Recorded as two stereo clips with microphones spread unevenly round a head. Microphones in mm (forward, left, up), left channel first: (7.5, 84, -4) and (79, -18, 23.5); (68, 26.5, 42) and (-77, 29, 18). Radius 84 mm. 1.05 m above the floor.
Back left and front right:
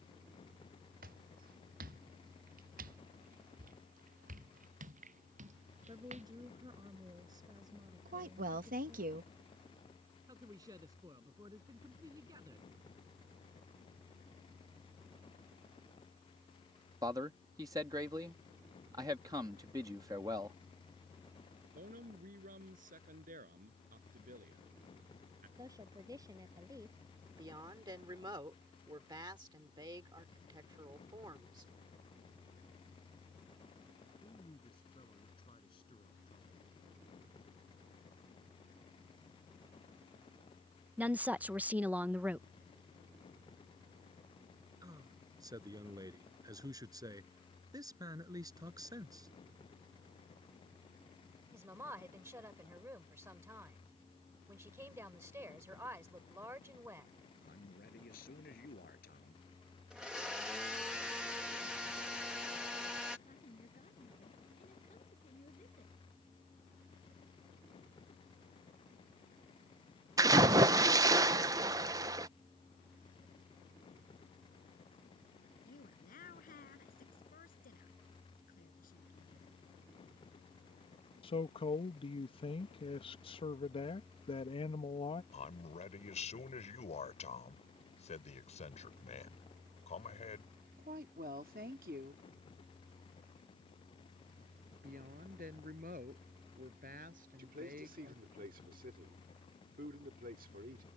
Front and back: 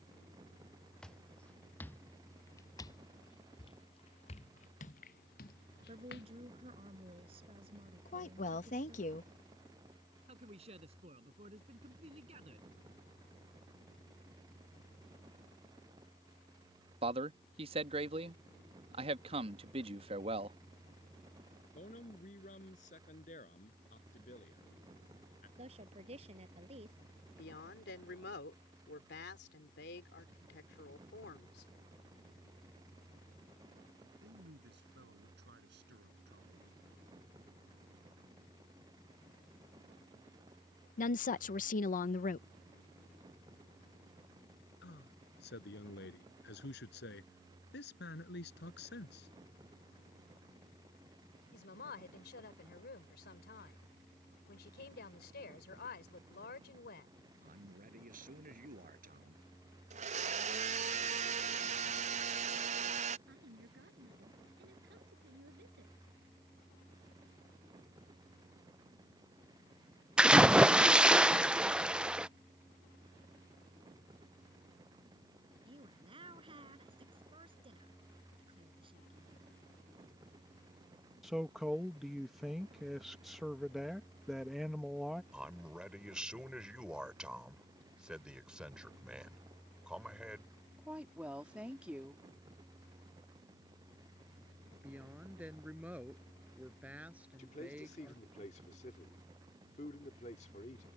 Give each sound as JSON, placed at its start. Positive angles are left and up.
{"t": 1.0, "sound": "footsteps", "azimuth_deg": -85}
{"t": 5.9, "sound": "a woman speaking", "azimuth_deg": -125}
{"t": 8.1, "sound": "a woman speaking", "azimuth_deg": -45}
{"t": 10.3, "sound": "a man speaking", "azimuth_deg": -125}
{"t": 17.0, "sound": "a man speaking", "azimuth_deg": -130}
{"t": 21.7, "sound": "a man speaking", "azimuth_deg": -50}
{"t": 25.6, "sound": "a woman speaking", "azimuth_deg": -125}
{"t": 27.4, "sound": "a woman speaking", "azimuth_deg": 0}
{"t": 34.2, "sound": "a man speaking", "azimuth_deg": -170}
{"t": 41.0, "sound": "a woman speaking", "azimuth_deg": 30}
{"t": 44.8, "sound": "a man speaking", "azimuth_deg": 5}
{"t": 51.5, "sound": "a woman speaking", "azimuth_deg": 15}
{"t": 57.4, "sound": "a man speaking", "azimuth_deg": 150}
{"t": 59.9, "sound": "a blender", "azimuth_deg": -145}
{"t": 63.3, "sound": "a woman speaking", "azimuth_deg": 180}
{"t": 70.2, "sound": "a splash", "azimuth_deg": -120}
{"t": 75.7, "sound": "a woman speaking", "azimuth_deg": 125}
{"t": 81.2, "sound": "a man speaking", "azimuth_deg": 95}
{"t": 85.3, "sound": "a man speaking", "azimuth_deg": 95}
{"t": 90.8, "sound": "a woman speaking", "azimuth_deg": -100}
{"t": 94.8, "sound": "a woman speaking", "azimuth_deg": -100}
{"t": 97.4, "sound": "a man speaking", "azimuth_deg": -50}